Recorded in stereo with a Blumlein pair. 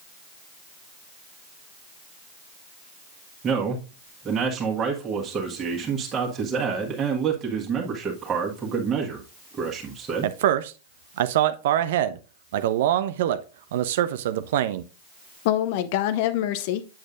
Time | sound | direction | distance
3.4 | a man speaking | 20° right | 1.7 m
10.2 | a man speaking | 55° right | 0.6 m
15.4 | a woman speaking | 50° left | 0.8 m